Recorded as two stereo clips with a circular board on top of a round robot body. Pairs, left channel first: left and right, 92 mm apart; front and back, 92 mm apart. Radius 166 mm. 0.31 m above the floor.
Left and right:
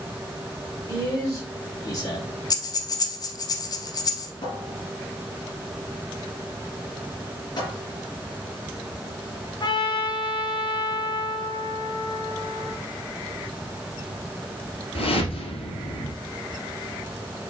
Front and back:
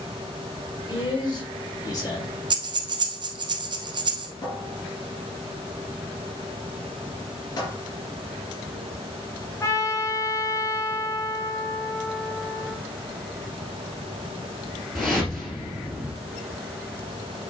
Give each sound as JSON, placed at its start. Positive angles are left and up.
{"t": 0.9, "sound": "a man speaking", "azimuth_deg": 40, "distance_m": 4.5}
{"t": 2.5, "sound": "breathing", "azimuth_deg": 140, "distance_m": 0.6}
{"t": 4.4, "sound": "a cupboard door", "azimuth_deg": 50, "distance_m": 3.0}
{"t": 9.6, "sound": "a trumpet", "azimuth_deg": 55, "distance_m": 1.7}
{"t": 14.9, "sound": "a whoosh", "azimuth_deg": 90, "distance_m": 2.5}